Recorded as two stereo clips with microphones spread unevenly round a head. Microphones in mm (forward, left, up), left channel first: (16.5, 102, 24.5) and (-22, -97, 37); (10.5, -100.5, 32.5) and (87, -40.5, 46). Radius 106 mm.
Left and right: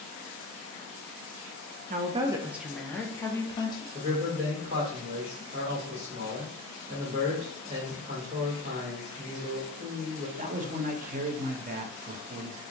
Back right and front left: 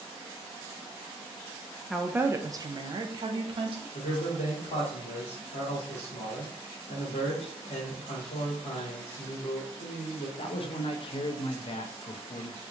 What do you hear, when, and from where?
1.9 s a woman speaking: 60° right, 0.5 m; by 3.8 s 10° left, 1.2 m
3.9 s a man speaking: 165° right, 2.5 m
10.4 s a man speaking: 150° right, 0.8 m